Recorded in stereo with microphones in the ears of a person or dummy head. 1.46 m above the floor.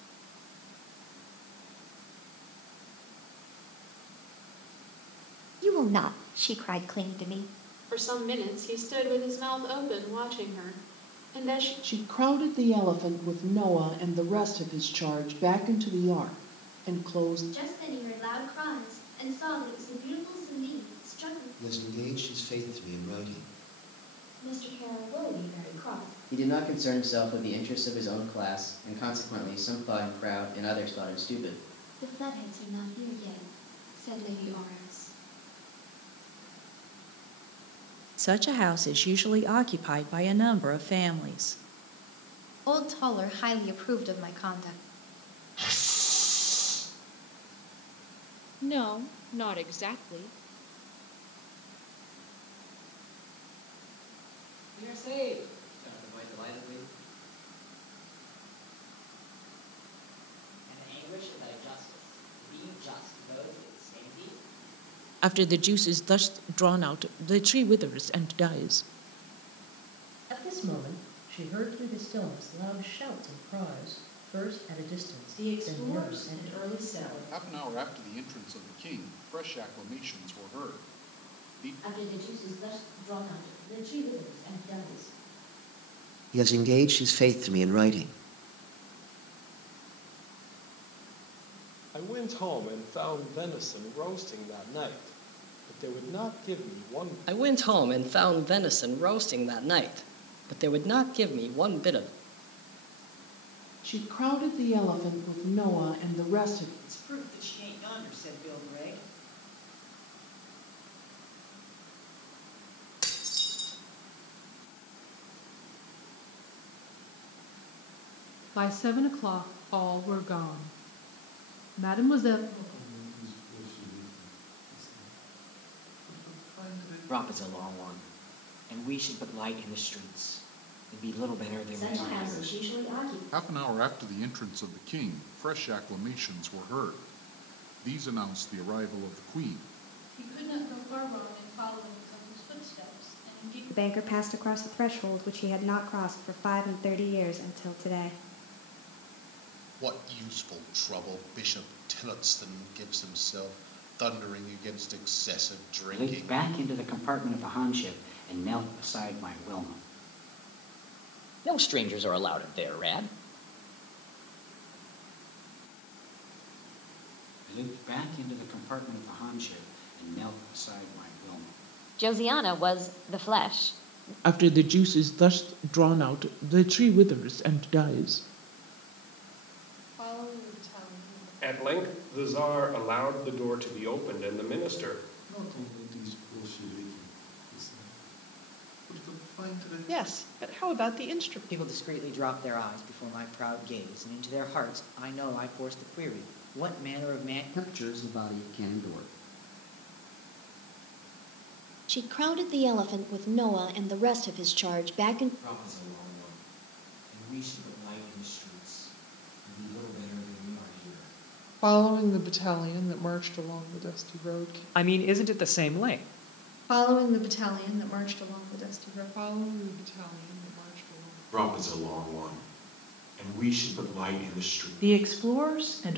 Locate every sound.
5.6 s a woman speaking: 50° right (ahead or behind), 0.9 m; by 7.5 s 30° left (ahead or behind), 1.2 m
7.9 s a woman speaking: 10° right (ahead or behind), 3 m
11.8 s a woman speaking: 30° right (ahead or behind), 1.2 m
17.5 s a woman speaking: 80° left, 5 m
21.6 s a man speaking: 60° left (ahead or behind), 4.5 m
24.4 s a woman speaking: 25° left (ahead or behind), 6 m
26.3 s a man speaking: 60° left (ahead or behind), 2.0 m
32.0 s a woman speaking: 50° left (ahead or behind), 3.5 m
38.2 s a woman speaking: 55° right (ahead or behind), 0.6 m
42.7 s a woman speaking: 80° left, 1.4 m
45.6 s a hiss: centre (ahead or behind), 3 m
48.6 s a woman speaking: 35° left (ahead or behind), 0.7 m
54.8 s a man speaking: 45° left (ahead or behind), 8 m
60.7 s a man speaking: 90° left, 4.5 m
65.2 s a woman speaking: 70° right (ahead or behind), 0.5 m
70.3 s a woman speaking: 50° right (ahead or behind), 1.5 m
75.4 s a woman speaking: 25° left (ahead or behind), 5.5 m
77.3 s a man speaking: centre (ahead or behind), 2.5 m
81.8 s a woman speaking: 50° left (ahead or behind), 6 m
86.3 s a man speaking: 50° right (ahead or behind), 0.5 m
91.9 s a man speaking: 20° left (ahead or behind), 2 m
97.3 s a man speaking: 60° right (ahead or behind), 0.9 m
103.8 s a woman speaking: 35° left (ahead or behind), 1.4 m
106.8 s a man speaking: 40° left (ahead or behind), 3.5 m
113.0 s dishes clattering: 15° left (ahead or behind), 1.7 m
118.5 s a woman speaking: 70° left (ahead or behind), 0.9 m
122.5 s a man speaking: 55° left (ahead or behind), 4.5 m
127.1 s a man speaking: 10° left (ahead or behind), 2.5 m
131.7 s a woman speaking: 30° left (ahead or behind), 6.5 m
133.3 s a man speaking: 70° right (ahead or behind), 0.6 m
140.2 s a woman speaking: 70° left (ahead or behind), 8.5 m
143.7 s a woman speaking: 65° left (ahead or behind), 0.9 m
149.8 s a man speaking: 50° right (ahead or behind), 1.5 m
155.9 s a man speaking: 5° left (ahead or behind), 2 m
161.4 s a man speaking: 30° left (ahead or behind), 1.1 m
167.5 s a man speaking: 55° left (ahead or behind), 2.5 m
172.0 s a woman speaking: 10° left (ahead or behind), 1.0 m
174.2 s a woman speaking: 65° right (ahead or behind), 0.5 m
180.0 s a woman speaking: 30° left (ahead or behind), 3 m
181.4 s a man speaking: 10° left (ahead or behind), 3.5 m
185.3 s a man speaking: 70° left (ahead or behind), 4 m
189.9 s a woman speaking: centre (ahead or behind), 1.2 m
191.5 s a man speaking: 50° left (ahead or behind), 1.7 m
197.5 s a man speaking: 80° left, 1.4 m
201.9 s a woman speaking: 40° right (ahead or behind), 1.1 m
205.4 s a man speaking: 50° left (ahead or behind), 8.5 m
211.6 s a woman speaking: 25° left (ahead or behind), 1.5 m
214.8 s a man speaking: 35° left (ahead or behind), 0.6 m
216.7 s a woman speaking: 60° left (ahead or behind), 2.5 m
219.2 s a woman speaking: 40° right (ahead or behind), 2 m
221.3 s a man speaking: 5° right (ahead or behind), 4 m
224.8 s a woman speaking: 10° right (ahead or behind), 1.5 m